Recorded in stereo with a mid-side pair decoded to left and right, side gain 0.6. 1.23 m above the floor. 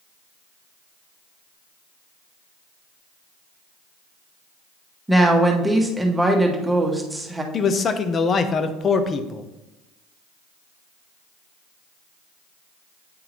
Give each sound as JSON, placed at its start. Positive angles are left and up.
{"t": 5.1, "sound": "a woman speaking", "azimuth_deg": -10, "distance_m": 1.2}
{"t": 7.5, "sound": "a man speaking", "azimuth_deg": 35, "distance_m": 0.7}